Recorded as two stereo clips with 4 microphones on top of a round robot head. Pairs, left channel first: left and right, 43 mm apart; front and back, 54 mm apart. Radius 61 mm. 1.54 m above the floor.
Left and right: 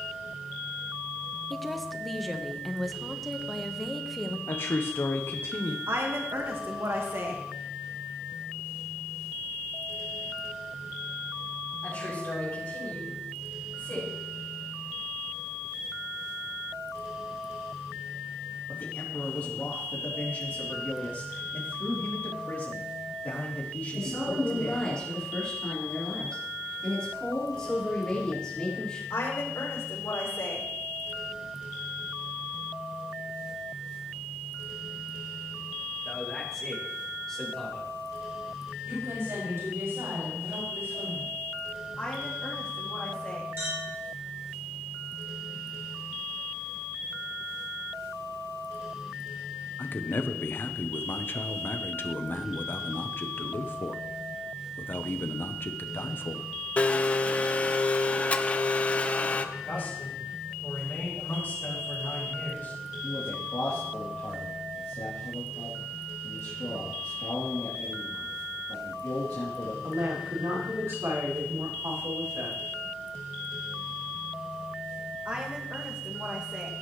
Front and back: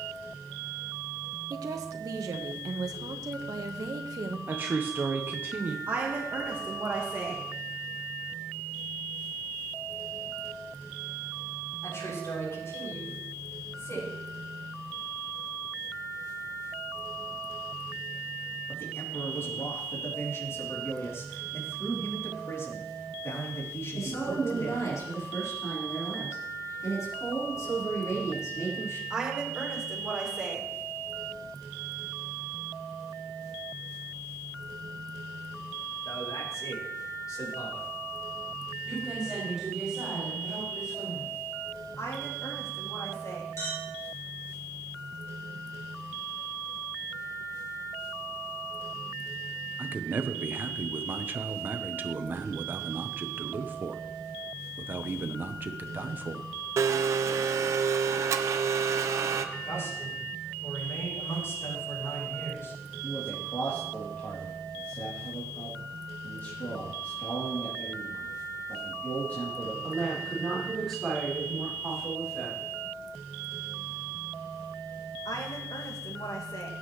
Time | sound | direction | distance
1.5 | a woman speaking | straight behind | 1.2 m
4.5 | a woman speaking | 125° left | 1.0 m
5.9 | a woman speaking | 120° right | 1.8 m
11.8 | a woman speaking | 35° left | 7 m
18.7 | a man speaking | 35° left | 3.5 m
23.9 | a woman speaking | 15° left | 4.5 m
29.1 | a woman speaking | 95° left | 4.5 m
36.0 | a man speaking | 5° left | 2.5 m
38.9 | a woman speaking | 105° right | 5 m
42.0 | a woman speaking | 25° left | 3.5 m
43.6 | a clink | 45° right | 4 m
49.8 | a man speaking | 125° left | 1.1 m
56.8 | a blender | 150° left | 0.7 m
59.5 | a man speaking | 35° left | 6.5 m
63.0 | a man speaking | 45° left | 3 m
69.8 | a woman speaking | 90° right | 5.5 m
75.2 | a woman speaking | 20° right | 1.8 m